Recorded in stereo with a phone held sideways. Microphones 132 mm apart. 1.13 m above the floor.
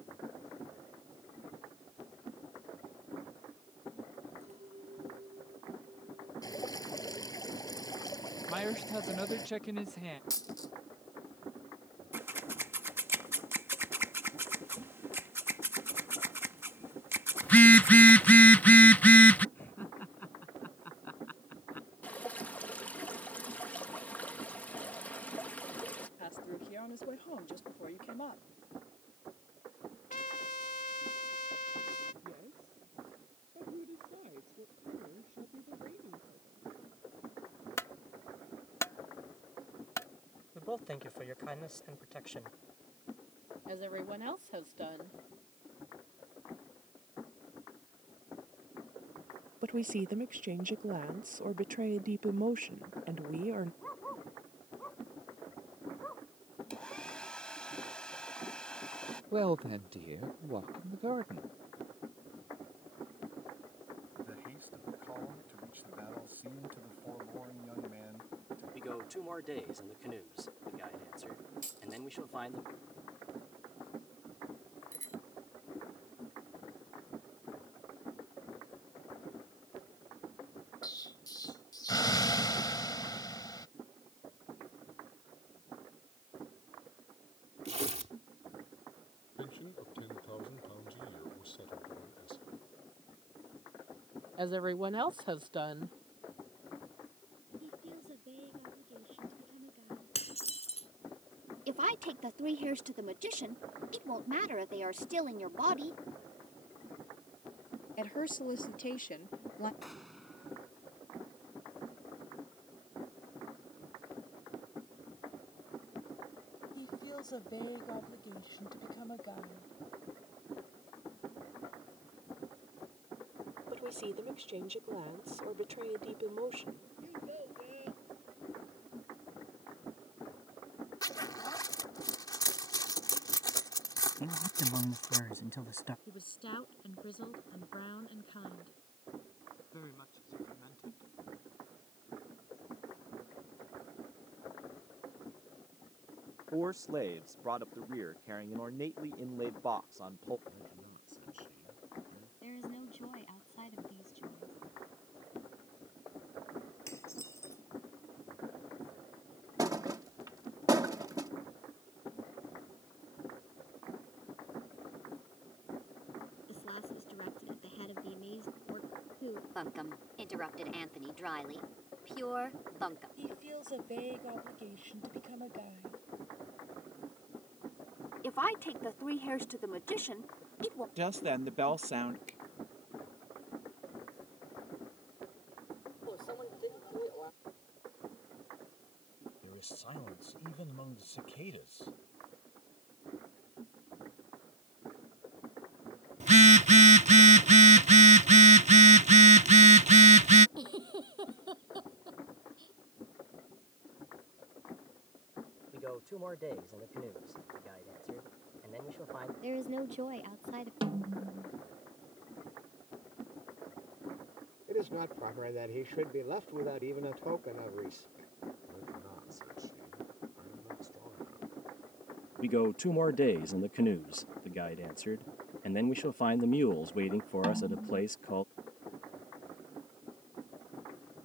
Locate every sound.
4.4 s a clink: 60° right (ahead or behind)
6.4 s dripping: 30° left (ahead or behind)
8.5 s a man speaking: centre (ahead or behind)
10.3 s a dropped coin: 25° left (ahead or behind)
12.1 s scissors: 15° right (ahead or behind)
17.4 s a phone buzzing: 10° left (ahead or behind)
19.6 s laughter: 15° left (ahead or behind)
22.0 s dripping: 10° left (ahead or behind)
26.2 s a woman speaking: 80° left
30.1 s a trumpet: 80° left
32.2 s a woman speaking: 60° right (ahead or behind)
37.8 s a clunk: 20° left (ahead or behind)
40.5 s a man speaking: 5° left (ahead or behind)
43.7 s a woman speaking: 70° right (ahead or behind)
49.6 s a woman speaking: 80° right
53.8 s a dog barking: 15° left (ahead or behind)
56.7 s a hair dryer: 5° left (ahead or behind)
59.3 s a man speaking: 45° right (ahead or behind)
64.2 s a man speaking: 15° right (ahead or behind)
68.7 s a man speaking: centre (ahead or behind)
71.6 s a dropped coin: 75° right (ahead or behind)
74.9 s a bicycle bell: 65° right (ahead or behind)
80.8 s an explosion: 30° left (ahead or behind)
87.7 s tearing paper: 55° right (ahead or behind)
89.4 s a man speaking: 40° left (ahead or behind)
94.4 s a woman speaking: 35° right (ahead or behind)
97.6 s a woman speaking: 60° right (ahead or behind)
100.2 s dishes clattering: 50° left (ahead or behind)
101.7 s a woman speaking: 75° right (ahead or behind)
108.0 s a woman speaking: 85° left
109.8 s an explosion: centre (ahead or behind)
116.8 s a woman speaking: 30° left (ahead or behind)
123.7 s a woman speaking: 50° right (ahead or behind)
127.0 s a child speaking: 60° right (ahead or behind)
131.0 s a zipper: 30° left (ahead or behind)
134.2 s a man speaking: 20° left (ahead or behind)
136.1 s a woman speaking: 40° left (ahead or behind)
139.7 s a woman speaking: 30° left (ahead or behind)
146.5 s a man speaking: 25° right (ahead or behind)
150.5 s a man speaking: 75° right (ahead or behind)
152.4 s a woman speaking: 60° left (ahead or behind)
156.9 s dishes clattering: 20° left (ahead or behind)
159.6 s a thud: 25° right (ahead or behind)
166.5 s a woman speaking: 50° left (ahead or behind)
169.6 s a woman speaking: centre (ahead or behind)
173.2 s a woman speaking: 70° right (ahead or behind)
178.2 s a woman speaking: 15° left (ahead or behind)
181.0 s a woman speaking: 55° right (ahead or behind)
182.3 s a finger snap: 75° right (ahead or behind)
186.1 s a microwave: 35° left (ahead or behind)
189.4 s a man speaking: 50° left (ahead or behind)
196.2 s a phone buzzing: 60° right (ahead or behind)
200.6 s a giggle: 30° right (ahead or behind)
205.7 s a man speaking: 5° right (ahead or behind)
209.4 s a woman speaking: 65° right (ahead or behind)
210.8 s a snare drum: 40° right (ahead or behind)
214.7 s a man speaking: 80° right
218.7 s a man speaking: 25° right (ahead or behind)
222.4 s a man speaking: 85° left
227.4 s a snare drum: 10° right (ahead or behind)